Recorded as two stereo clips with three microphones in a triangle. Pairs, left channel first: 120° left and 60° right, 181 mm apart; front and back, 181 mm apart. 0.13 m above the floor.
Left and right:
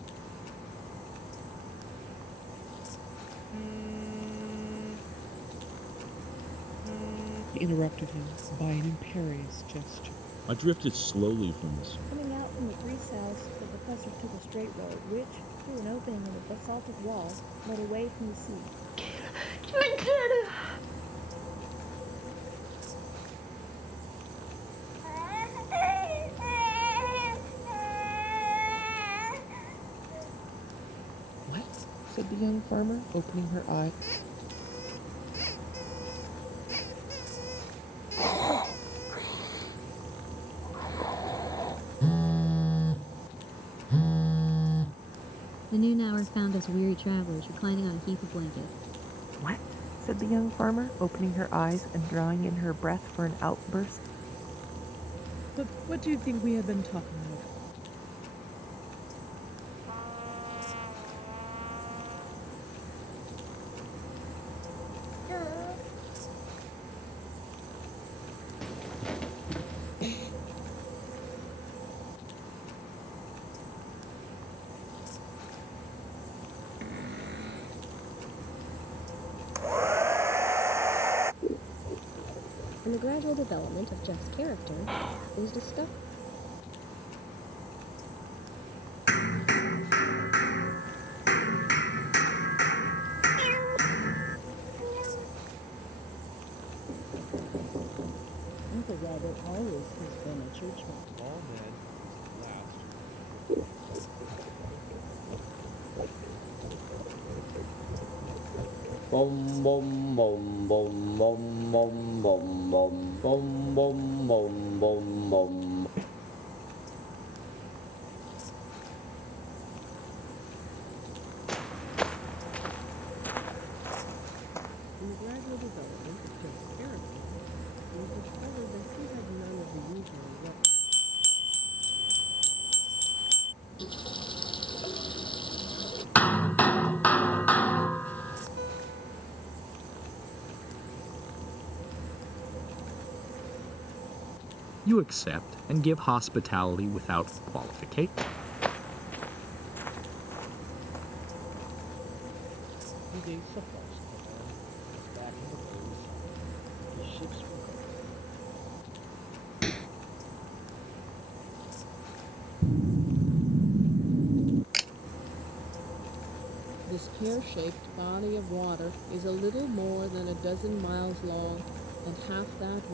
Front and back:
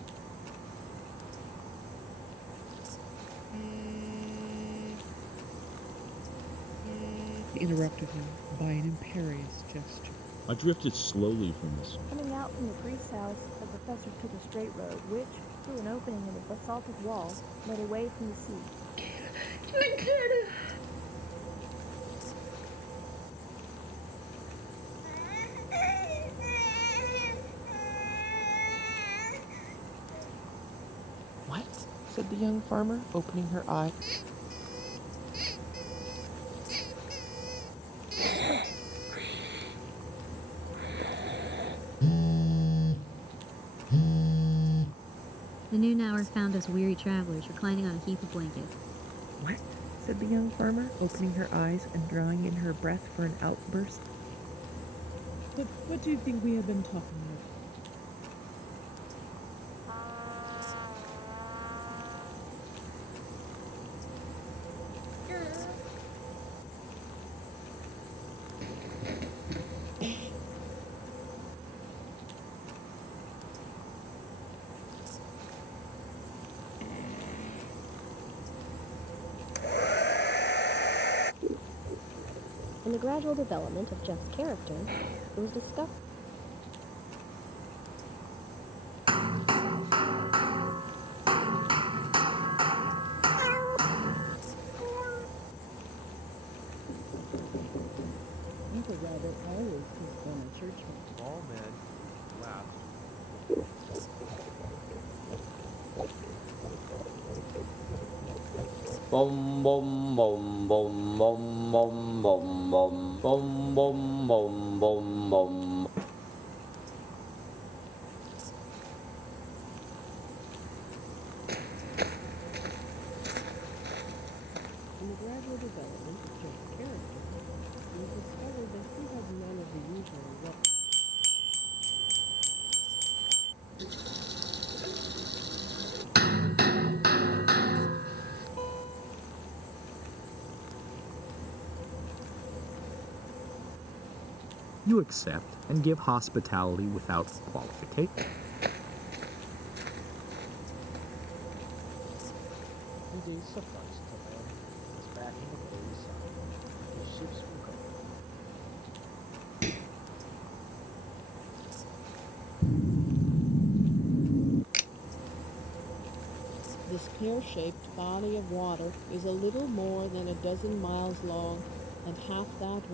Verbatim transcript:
He interrupted him by an imperious gesture. I drifted slowly from the sun. Coming out from the priest's house, the professor took a straight road, which, through an opening in the basaltic wall, led away from the sea. What? Said the young farmer, opening her eye. The noon hour found us weary travelers reclining on a heap of blankets. What? Said the young farmer, opening her eyes and drawing in her breath for an outburst. But what do you think we have been talking of? In the gradual development of Jeff's character, it was discovered. Uncle Rabbit always has been a churchman. Of all men, he was the last who conformed. Bom bom bom bom bom bom bom bom bom bom bom bom bom. In the gradual development of Jeff's character, it was discovered that he had none of the usual love. You accept and give hospitality without qualification. Three days sufficed to land us back in the bay we sought, and the ships were gone. This pear-shaped body of water is a little more than a dozen miles long and half that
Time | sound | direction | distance
3.5 | a phone buzzing | 140° right | ?
7.5 | a woman speaking | 160° left | ?
10.5 | a man speaking | 30° right | ?
12.1 | a woman speaking | 100° right | ?
19.0 | a sneeze | 145° right | ?
25.0 | a baby crying | 20° left | ?
31.5 | a woman speaking | 90° left | ?
34.0 | a squeak | 165° right | ?
38.2 | breathing | 170° right | ?
42.0 | a phone buzzing | 40° left | ?
45.7 | a woman speaking | 90° left | ?
49.4 | a woman speaking | 160° right | ?
55.6 | a woman speaking | 35° left | ?
59.9 | a trumpet | 115° right | ?
65.3 | a child speaking | 170° right | ?
68.6 | footsteps | 150° right | ?
70.0 | a snare drum | 140° left | ?
76.8 | a cupboard door | 45° right | ?
79.5 | a hair dryer | 15° left | ?
81.4 | scissors | 170° left | ?
82.8 | a woman speaking | 100° left | ?
84.9 | whispering | 150° right | ?
89.1 | hammering | 120° left | ?
93.4 | a cat meowing | 105° right | ?
96.9 | knocking | straight ahead | ?
98.7 | a woman speaking | 165° left | ?
101.1 | a man speaking | 105° right | ?
103.5 | scissors | 90° right | ?
109.1 | singing | 85° left | ?
116.0 | a snare drum | 100° right | ?
121.5 | footsteps | 155° right | ?
125.0 | a woman speaking | 45° right | ?
130.6 | a bell | 175° left | ?
133.6 | a running tap | straight behind | ?
136.2 | hammering | 160° right | ?
138.6 | a guitar | 55° right | ?
144.9 | a man speaking | 150° right | ?
148.2 | footsteps | 150° right | ?
153.1 | a man speaking | 115° right | ?
159.6 | a microwave | 155° right | ?
162.6 | a whoosh | 30° right | ?
164.7 | a camera shutter | 30° left | ?
166.9 | a woman speaking | 45° right | ?